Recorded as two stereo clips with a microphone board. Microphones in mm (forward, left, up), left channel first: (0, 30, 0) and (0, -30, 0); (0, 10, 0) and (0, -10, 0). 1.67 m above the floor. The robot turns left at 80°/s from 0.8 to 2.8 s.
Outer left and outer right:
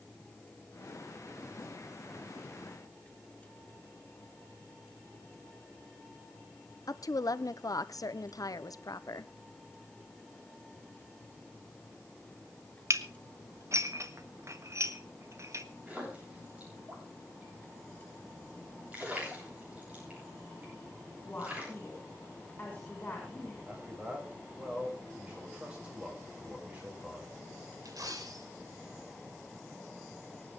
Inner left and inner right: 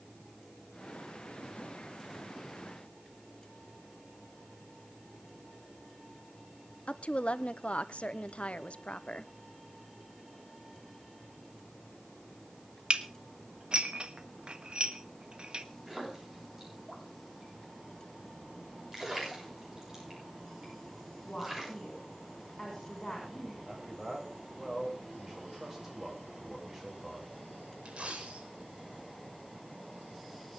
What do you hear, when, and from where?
6.9 s a woman speaking: 80° left, 0.9 m
12.9 s dishes clattering: 55° right (ahead or behind), 1.3 m
15.9 s a splash: 20° right (ahead or behind), 9.5 m
21.2 s a woman speaking: 25° left (ahead or behind), 6.5 m
23.6 s a man speaking: 20° right (ahead or behind), 7.5 m
27.9 s a dropped coin: 75° right (ahead or behind), 4 m